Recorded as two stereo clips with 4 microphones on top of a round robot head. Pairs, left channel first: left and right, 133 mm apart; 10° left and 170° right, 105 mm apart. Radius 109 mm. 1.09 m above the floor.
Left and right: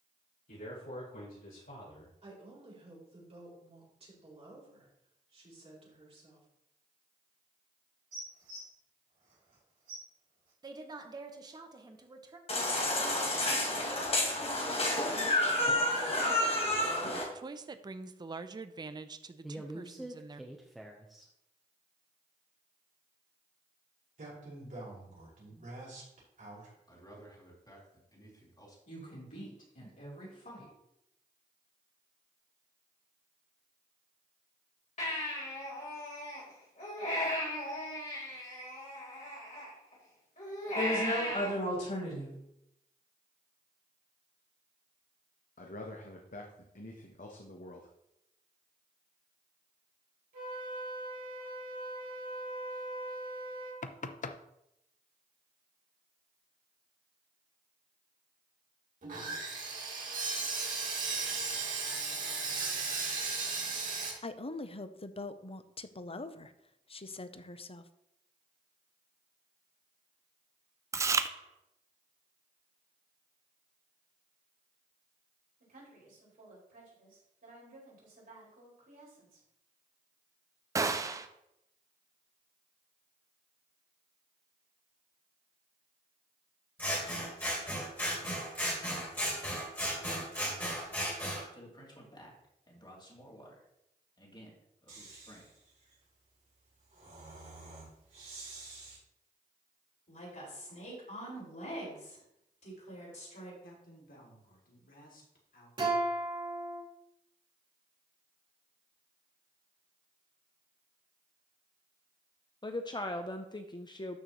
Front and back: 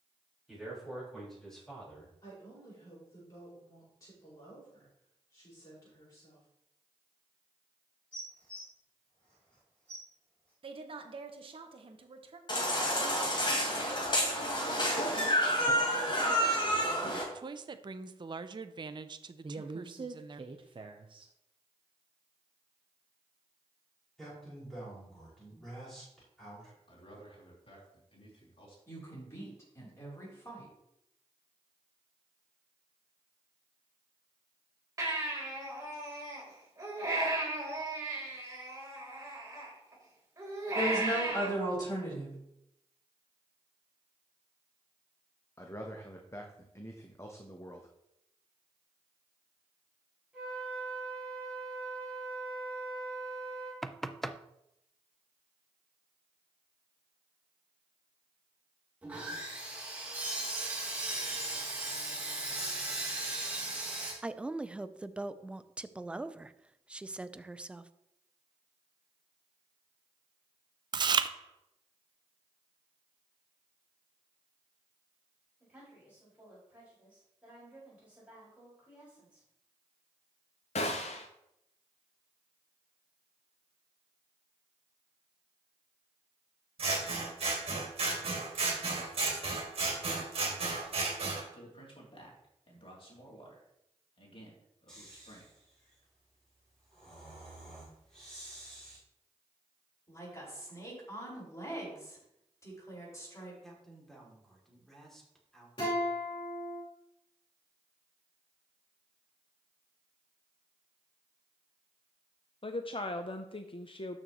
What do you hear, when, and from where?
0.5 s a man speaking: 105° left, 5.5 m; by 2.1 s 85° left, 5 m
2.2 s a woman speaking: 50° right, 5.5 m
8.1 s dishes clattering: 70° right, 4.5 m
10.6 s a woman speaking: 145° right, 1.2 m
12.5 s a baby crying: 50° left, 2.0 m
17.4 s a woman speaking: 140° right, 0.6 m
19.4 s a woman speaking: straight behind, 0.8 m
24.2 s a man speaking: 80° right, 5.5 m
26.9 s a man speaking: 30° left, 4 m
28.9 s a woman speaking: 70° left, 3.5 m
35.0 s a baby crying: 130° left, 3.5 m
40.8 s a woman speaking: 60° left, 5 m
45.6 s a man speaking: 75° left, 1.0 m
50.3 s a flute: 90° right, 4.5 m
53.8 s knocking: 95° left, 0.6 m
59.0 s sawing: 95° right, 2.5 m
64.2 s a woman speaking: 110° left, 0.7 m
70.9 s chewing: 150° right, 0.5 m
75.6 s a woman speaking: 95° right, 5 m
80.8 s a gunshot: 25° right, 0.6 m
86.8 s scissors: 170° left, 2.5 m
91.5 s a man speaking: 35° left, 3 m
94.9 s snoring: 75° right, 5 m
100.1 s a woman speaking: 70° left, 5.5 m
103.6 s a man speaking: 95° left, 2.5 m
105.8 s a guitar: 40° right, 5 m
112.6 s a woman speaking: 35° left, 0.7 m